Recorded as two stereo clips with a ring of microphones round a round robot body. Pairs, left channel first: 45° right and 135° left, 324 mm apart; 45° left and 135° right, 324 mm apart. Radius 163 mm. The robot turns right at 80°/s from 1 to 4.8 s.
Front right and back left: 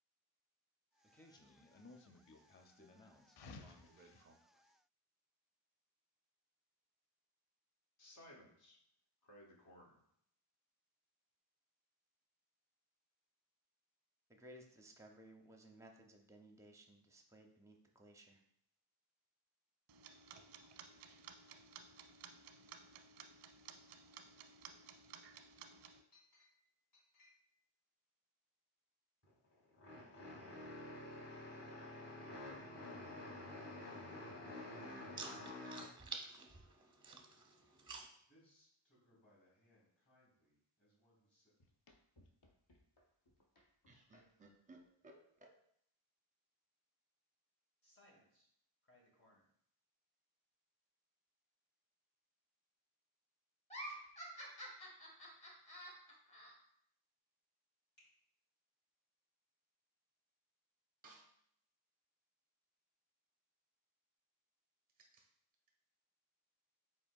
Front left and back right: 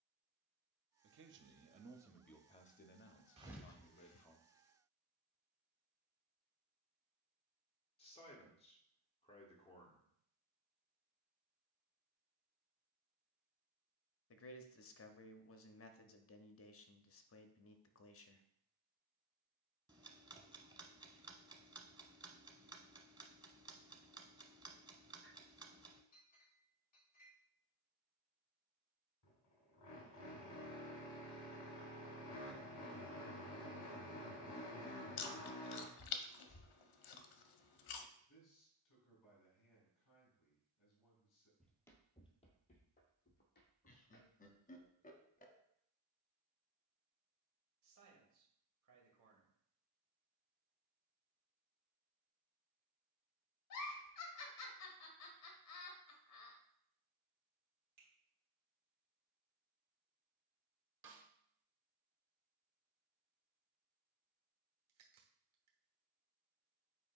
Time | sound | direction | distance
1.0 | a man speaking | 140° right | 0.7 m
3.4 | a thud | 65° right | 0.6 m
8.0 | a man speaking | 25° right | 1.5 m
14.3 | a man speaking | 60° left | 0.7 m
19.9 | ticking | 150° left | 0.7 m
26.1 | a clink | 20° right | 3 m
29.2 | a drill | 5° left | 1.5 m
35.2 | chewing | 60° left | 0.7 m
38.2 | a man speaking | 15° left | 3.5 m
41.6 | running footsteps | 45° right | 0.8 m
43.9 | laughter | 90° left | 0.9 m
47.8 | a man speaking | 95° right | 2 m
53.7 | a giggle | 20° left | 1.2 m
58.0 | a finger snap | 90° right | 4 m
61.0 | a snare drum | 170° right | 1.4 m
64.9 | a crack | 160° right | 1.3 m